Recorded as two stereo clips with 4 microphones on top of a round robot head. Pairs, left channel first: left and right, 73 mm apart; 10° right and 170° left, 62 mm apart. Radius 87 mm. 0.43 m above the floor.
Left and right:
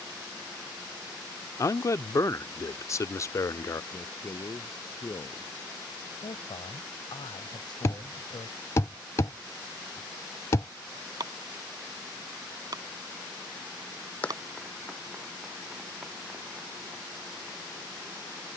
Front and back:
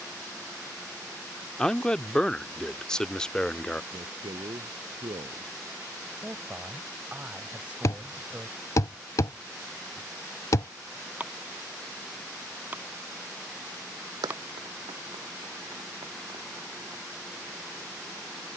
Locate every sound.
1.6 s a man speaking: 65° left
3.9 s a man speaking: 150° left
6.1 s a man speaking: 105° left
7.8 s a thud: 30° left
11.2 s chopping: 120° right
14.2 s running footsteps: 160° left; by 18.5 s 160° right